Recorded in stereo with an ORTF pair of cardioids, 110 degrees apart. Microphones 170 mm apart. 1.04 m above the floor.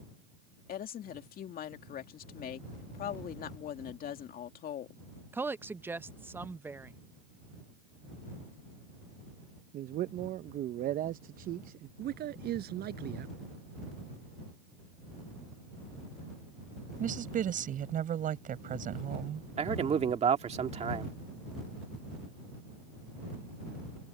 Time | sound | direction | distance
0.7 | a woman speaking | 60° left | ?
5.3 | a woman speaking | 10° right | ?
9.7 | a man speaking | 60° right | ?
12.0 | a man speaking | 65° right | ?
17.0 | a woman speaking | 50° right | ?
19.6 | a man speaking | 40° right | ?